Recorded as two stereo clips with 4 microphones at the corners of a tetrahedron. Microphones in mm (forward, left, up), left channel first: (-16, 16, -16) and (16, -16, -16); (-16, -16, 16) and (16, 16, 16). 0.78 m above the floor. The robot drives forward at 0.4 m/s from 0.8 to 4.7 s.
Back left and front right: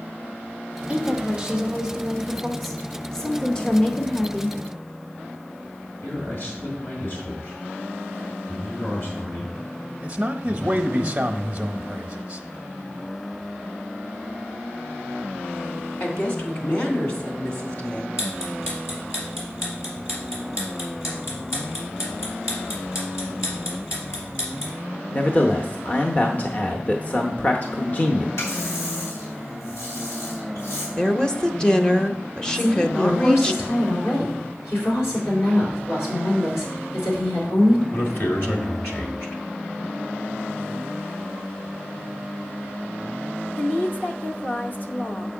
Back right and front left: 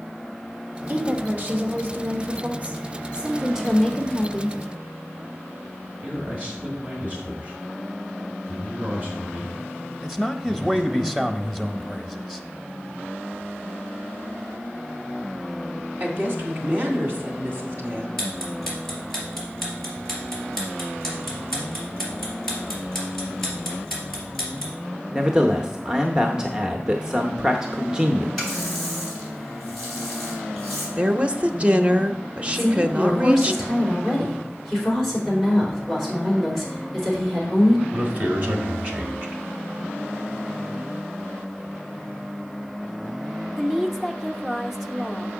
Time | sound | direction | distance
0.9 | a woman speaking | 15° left | 1.3 m
6.0 | a man speaking | 105° left | 4 m
10.0 | a man speaking | 35° right | 0.6 m
16.0 | a woman speaking | 100° left | 1.7 m
18.2 | ticking | 140° left | 3 m
25.1 | a man speaking | 115° left | 0.7 m
28.4 | a running tap | 135° left | 3 m
31.0 | a woman speaking | 80° left | 0.6 m
32.5 | a woman speaking | 135° left | 3.5 m
37.9 | a man speaking | 110° left | 1.7 m
43.6 | a woman speaking | 130° left | 0.7 m